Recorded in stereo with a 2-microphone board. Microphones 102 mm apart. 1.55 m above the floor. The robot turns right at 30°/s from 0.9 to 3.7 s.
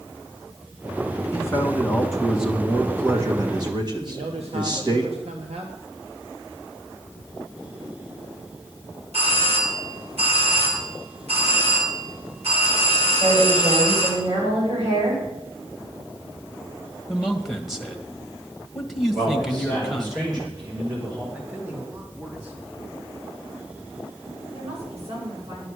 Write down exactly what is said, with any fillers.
He found in altruism more pleasure than his riches. His state. Enamel of her hair. The monk then said, "What do you well, think in your conscience?" A stranger came into the hall. I feel like a lot worse. There must be someone to find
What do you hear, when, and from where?
1.3 s a man speaking: 155° left, 1.6 m; by 5.0 s 135° right, 1.6 m
4.0 s a man speaking: 85° right, 1.3 m
9.1 s a doorbell: 80° right, 3 m
13.1 s a woman speaking: 85° right, 7.5 m
17.1 s a man speaking: 5° right (ahead or behind), 1.5 m
19.1 s a man speaking: 45° right (ahead or behind), 6 m
21.3 s a man speaking: 15° right (ahead or behind), 2.5 m
24.5 s a woman speaking: 90° right, 7 m